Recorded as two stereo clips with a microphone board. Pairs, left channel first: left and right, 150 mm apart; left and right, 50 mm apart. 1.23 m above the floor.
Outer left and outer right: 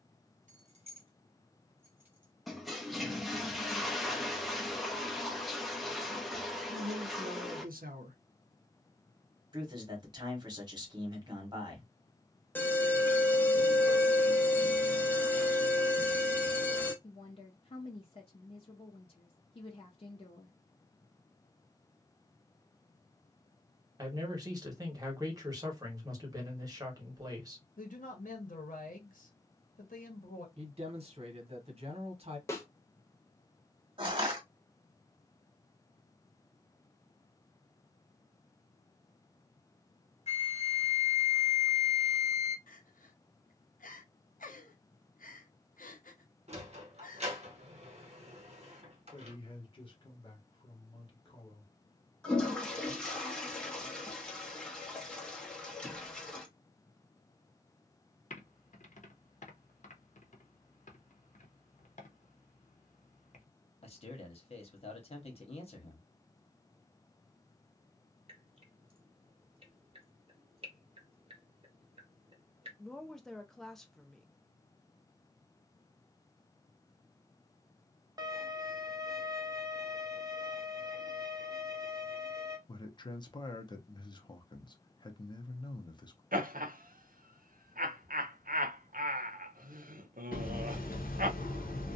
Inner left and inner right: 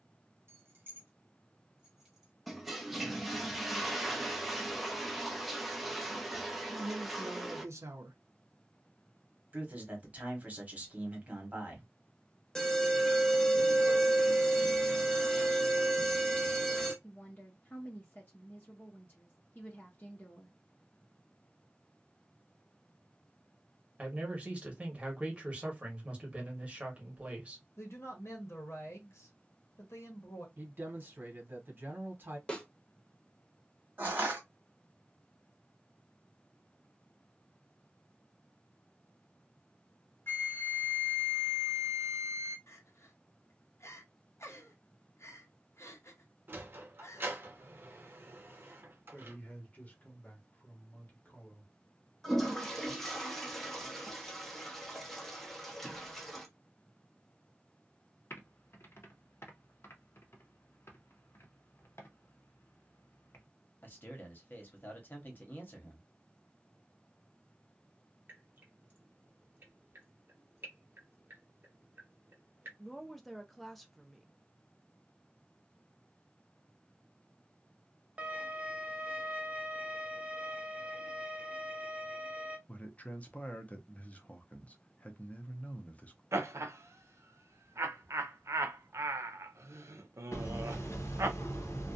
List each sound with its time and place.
0.5 s keys jangling: 55° right (ahead or behind), 0.7 m; by 2.3 s 10° right (ahead or behind), 1.2 m
2.5 s a toilet flushing: centre (ahead or behind), 0.5 m
6.7 s a man speaking: 75° right (ahead or behind), 0.7 m
9.5 s a man speaking: 30° right (ahead or behind), 1.3 m
12.6 s an alarm: 15° left (ahead or behind), 0.8 m
17.0 s a woman speaking: 40° left (ahead or behind), 0.6 m
24.0 s a man speaking: 25° right (ahead or behind), 1.2 m
27.8 s a man speaking: 60° left (ahead or behind), 0.9 m
30.6 s a man speaking: 40° right (ahead or behind), 1.1 m
32.5 s a snare drum: 20° left (ahead or behind), 0.6 m
34.0 s crushing: 35° right (ahead or behind), 1.5 m
40.3 s a flute: 50° left (ahead or behind), 0.6 m
42.7 s crying: 65° left (ahead or behind), 0.6 m
46.5 s a sliding door: 45° right (ahead or behind), 0.8 m
49.1 s a man speaking: 35° left (ahead or behind), 1.1 m
52.2 s a toilet flushing: 5° left (ahead or behind), 0.7 m
58.3 s typing on a keyboard: 55° left (ahead or behind), 0.7 m
63.8 s a man speaking: 40° left (ahead or behind), 1.0 m
68.3 s dripping: 40° right (ahead or behind), 0.9 m
72.8 s a woman speaking: 5° left (ahead or behind), 0.6 m
78.2 s a violin: 25° right (ahead or behind), 0.6 m
82.7 s a man speaking: 30° left (ahead or behind), 0.5 m
86.3 s laughter: 70° right (ahead or behind), 0.5 m
90.3 s hammering: 70° left (ahead or behind), 0.7 m